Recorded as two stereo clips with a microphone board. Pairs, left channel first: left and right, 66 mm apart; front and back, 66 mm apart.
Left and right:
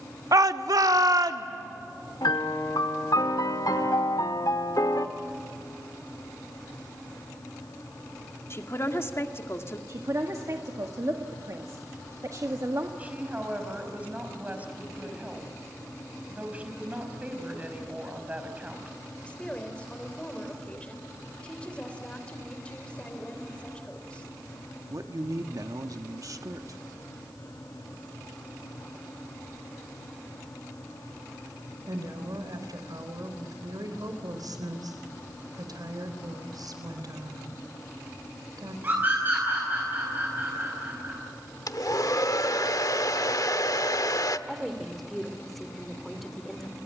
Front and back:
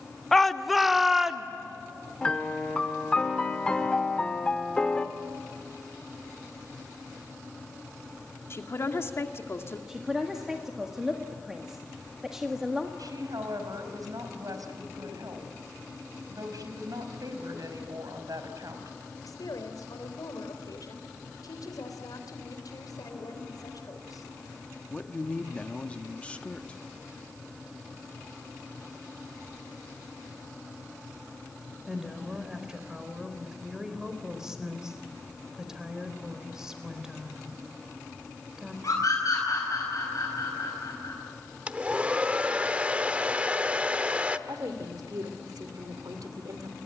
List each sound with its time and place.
0.3 s a shout: 85° right, 1.2 m; by 1.5 s 95° right, 2 m
2.2 s a piano: 75° left, 1.6 m
8.5 s a man speaking: 45° left, 2 m
9.9 s a man speaking: 100° right, 1.8 m
13.0 s a woman speaking: 160° right, 4.5 m
19.2 s a woman speaking: 15° left, 3.5 m
24.9 s a man speaking: 70° right, 1.1 m
31.9 s a woman speaking: 100° right, 4 m
38.8 s a scream: 30° right, 4.5 m
41.7 s a hair dryer: 110° left, 0.8 m
44.5 s a woman speaking: 175° left, 2.5 m